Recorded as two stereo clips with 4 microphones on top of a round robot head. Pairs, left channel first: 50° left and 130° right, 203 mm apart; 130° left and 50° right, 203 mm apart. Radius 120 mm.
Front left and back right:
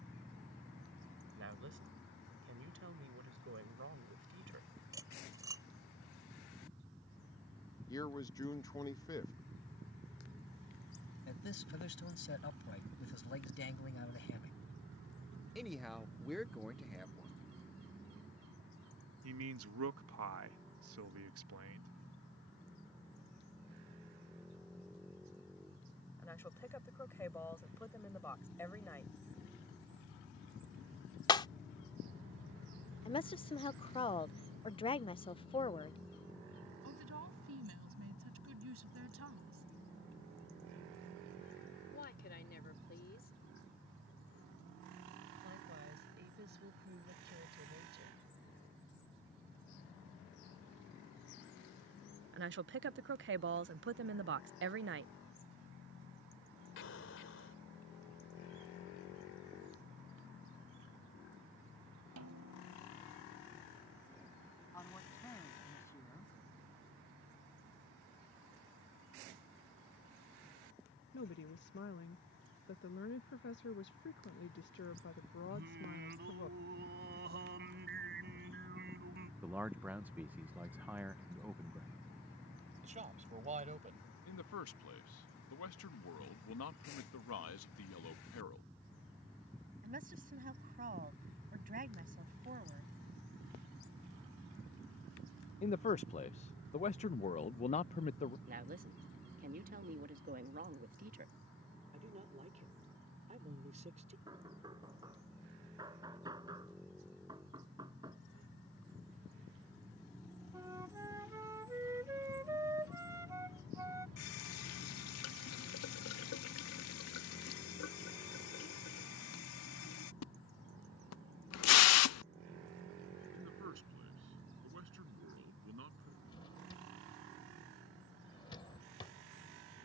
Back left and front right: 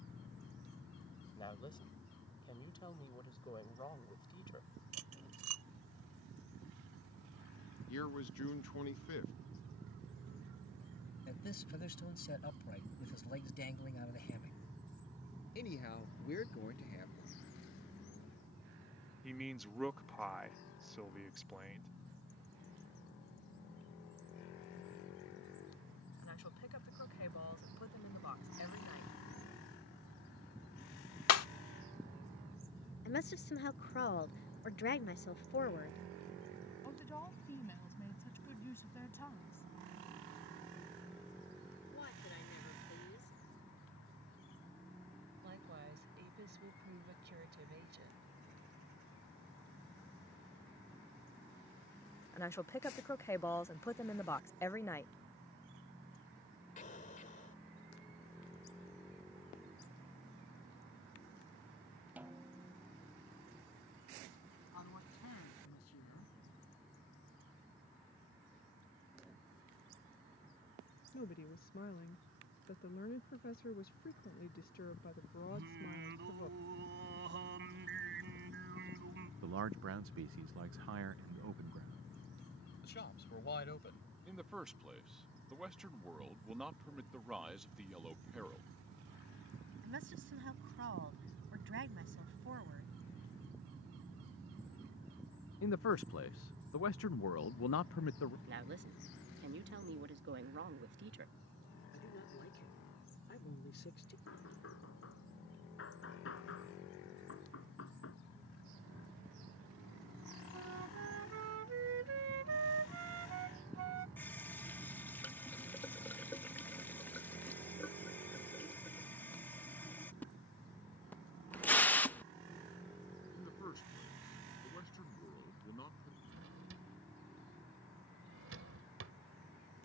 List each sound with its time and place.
1.4 s a woman speaking: 160° right
4.9 s cutlery clinking: 55° right
7.9 s a man speaking: 120° left
11.3 s a man speaking: 80° left
15.6 s a man speaking: 140° left
19.2 s a man speaking: 140° right
26.2 s a woman speaking: 130° left
31.3 s breaking glass: 120° left
33.0 s a woman speaking: 110° left
36.8 s a woman speaking: 150° right
41.9 s a woman speaking: 95° left
45.4 s a woman speaking: 90° right
52.3 s a woman speaking: 150° right
56.8 s an explosion: 75° left
62.2 s a snare drum: 130° right
64.7 s a man speaking: 125° left
71.1 s a woman speaking: 85° left
75.5 s singing: 90° right
79.4 s a man speaking: 50° right
82.8 s a man speaking: 170° left
84.3 s a man speaking: 40° left
89.8 s a woman speaking: 80° right
95.6 s a man speaking: 110° left
98.5 s a woman speaking: 80° right
101.9 s a man speaking: 170° left
104.3 s knocking: 155° left
110.5 s a flute: 55° right
114.2 s a running tap: 50° left
120.2 s a splash: 50° left
123.3 s a man speaking: 160° right
126.2 s a drawer: 20° right